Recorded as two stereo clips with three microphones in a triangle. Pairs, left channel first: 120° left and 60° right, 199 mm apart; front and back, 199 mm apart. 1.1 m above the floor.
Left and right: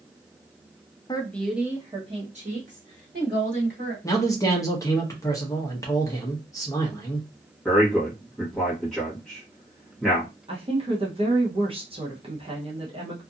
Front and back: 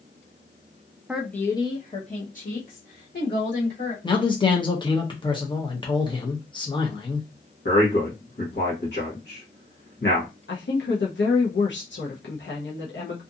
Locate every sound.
1.1 s a woman speaking: 105° left, 0.6 m; by 3.9 s 30° right, 1.6 m
4.0 s a man speaking: 55° left, 0.7 m
7.7 s a man speaking: 35° left, 1.1 m
10.5 s a woman speaking: straight ahead, 0.7 m